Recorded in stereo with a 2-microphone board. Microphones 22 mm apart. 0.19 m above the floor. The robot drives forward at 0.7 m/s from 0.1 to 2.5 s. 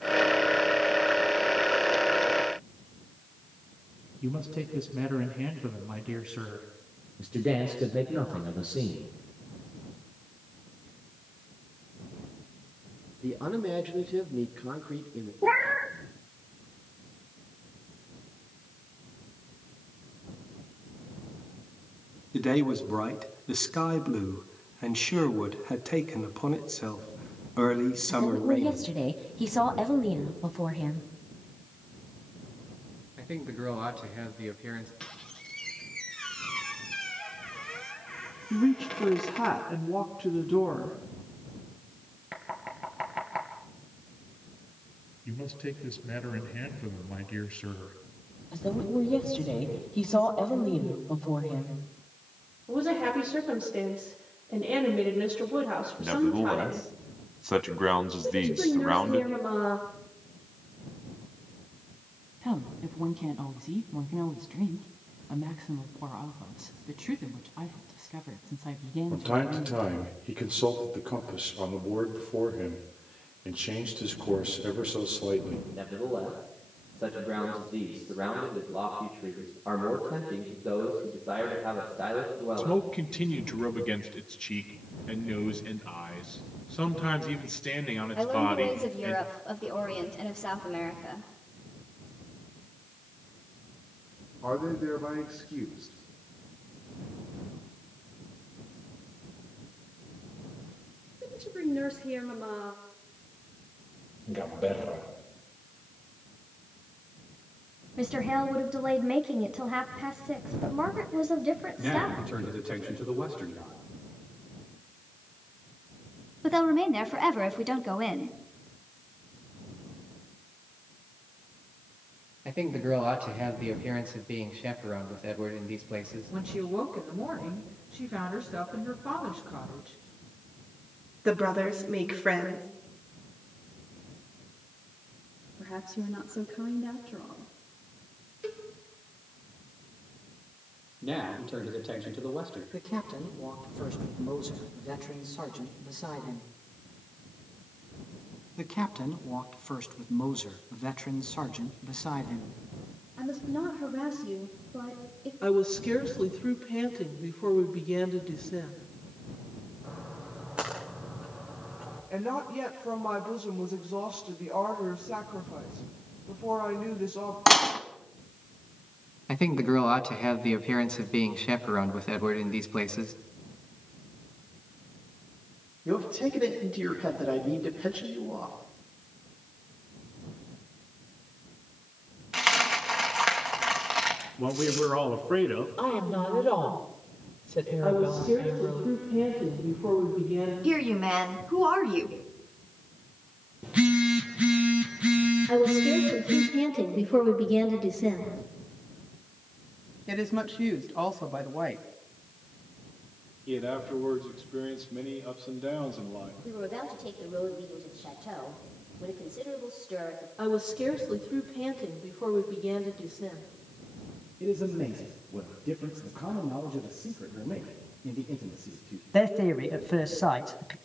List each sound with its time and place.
4.2 s a man speaking: 35° right (ahead or behind), 1.9 m
7.2 s a man speaking: 65° right (ahead or behind), 3.5 m
13.2 s a man speaking: 50° right (ahead or behind), 2 m
15.4 s a cat meowing: 35° right (ahead or behind), 0.8 m
22.3 s a man speaking: 20° left (ahead or behind), 1.7 m
28.1 s a woman speaking: 10° right (ahead or behind), 1.6 m
33.2 s a man speaking: 60° right (ahead or behind), 2.5 m
35.0 s a squeak: 15° left (ahead or behind), 4 m
38.5 s a woman speaking: centre (ahead or behind), 2 m
42.3 s knocking: 35° right (ahead or behind), 3 m
45.2 s a man speaking: 60° left (ahead or behind), 3 m
48.5 s a woman speaking: 30° left (ahead or behind), 5.5 m
52.7 s a woman speaking: 75° right (ahead or behind), 9.5 m
56.0 s a man speaking: 20° right (ahead or behind), 1.3 m
58.2 s a woman speaking: 30° right (ahead or behind), 5.5 m
62.4 s a woman speaking: 25° right (ahead or behind), 1.3 m
69.1 s a man speaking: 60° right (ahead or behind), 5.5 m
75.7 s a man speaking: 70° right (ahead or behind), 7 m
82.6 s a man speaking: 30° left (ahead or behind), 3 m
88.2 s a woman speaking: 15° left (ahead or behind), 4.5 m
94.4 s a man speaking: 30° right (ahead or behind), 2.5 m
101.2 s a woman speaking: 50° right (ahead or behind), 3.5 m
104.3 s a man speaking: 10° right (ahead or behind), 4.5 m
108.0 s a woman speaking: 35° right (ahead or behind), 1.4 m
111.8 s a man speaking: 45° right (ahead or behind), 9.5 m
116.4 s a woman speaking: 5° right (ahead or behind), 1.4 m
122.5 s a man speaking: 75° right (ahead or behind), 4 m
126.3 s a woman speaking: 45° right (ahead or behind), 3.5 m
131.2 s a woman speaking: 45° right (ahead or behind), 3.5 m
135.6 s a woman speaking: 25° right (ahead or behind), 7 m
138.4 s a cowbell: 70° right (ahead or behind), 4 m
141.0 s a man speaking: 20° right (ahead or behind), 8.5 m
142.7 s a man speaking: 25° right (ahead or behind), 8.5 m
148.6 s a man speaking: 40° left (ahead or behind), 1.6 m
153.2 s a woman speaking: 35° right (ahead or behind), 7.5 m
155.4 s a woman speaking: 20° left (ahead or behind), 4 m
159.8 s a splash: 55° right (ahead or behind), 8 m
162.1 s a woman speaking: 45° right (ahead or behind), 4 m
167.5 s dishes clattering: 10° left (ahead or behind), 1.0 m
169.3 s a man speaking: 40° left (ahead or behind), 1.7 m
175.8 s a man speaking: 60° right (ahead or behind), 8 m
182.3 s a dropped coin: 20° right (ahead or behind), 2.5 m
184.4 s a man speaking: 10° right (ahead or behind), 2 m
185.8 s a woman speaking: 40° left (ahead or behind), 5.5 m
187.8 s a woman speaking: 70° right (ahead or behind), 6 m
190.6 s a woman speaking: 55° right (ahead or behind), 2.5 m
193.6 s a phone buzzing: 60° right (ahead or behind), 2.5 m
195.5 s a woman speaking: centre (ahead or behind), 4 m
200.1 s a woman speaking: 15° right (ahead or behind), 1.3 m
203.5 s a man speaking: 30° right (ahead or behind), 5 m
206.4 s a woman speaking: 45° right (ahead or behind), 9 m
210.4 s a woman speaking: 35° right (ahead or behind), 6 m
214.4 s a man speaking: 40° right (ahead or behind), 5 m
219.1 s a man speaking: 5° left (ahead or behind), 1.5 m